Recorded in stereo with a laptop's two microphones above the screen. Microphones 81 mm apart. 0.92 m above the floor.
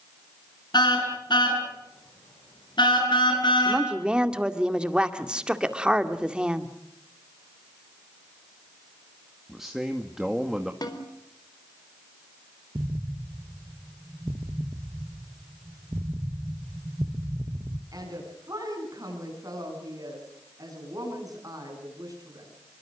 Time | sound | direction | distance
0.7 | a car horn | 70° left (ahead or behind) | 5.5 m
3.6 | a woman speaking | 10° right (ahead or behind) | 2 m
9.5 | a man speaking | 5° right (ahead or behind) | 1.9 m
10.8 | a snare drum | 65° left (ahead or behind) | 4 m
12.8 | an explosion | 50° right (ahead or behind) | 1.1 m
17.9 | a woman speaking | 50° right (ahead or behind) | 8 m